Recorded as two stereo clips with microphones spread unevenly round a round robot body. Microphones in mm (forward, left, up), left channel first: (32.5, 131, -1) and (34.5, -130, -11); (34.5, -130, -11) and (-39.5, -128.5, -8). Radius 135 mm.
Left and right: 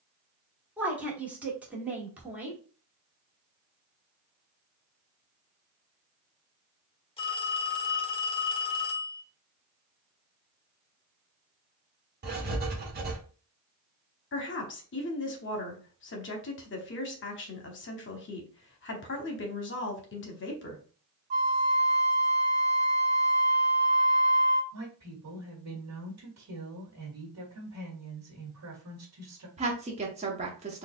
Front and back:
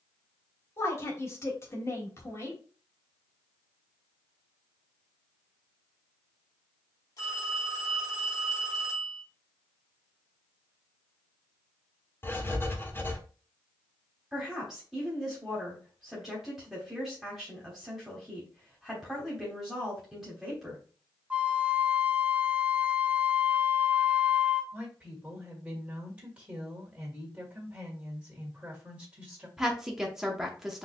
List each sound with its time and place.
0.8 s a woman speaking: 10° right, 1.4 m
7.2 s a phone ringing: 20° left, 1.1 m
12.2 s writing: 50° right, 1.3 m
14.3 s a woman speaking: 95° left, 0.9 m
21.3 s a flute: 115° right, 0.7 m
24.7 s a woman speaking: 110° right, 1.6 m
29.6 s a woman speaking: 100° right, 0.7 m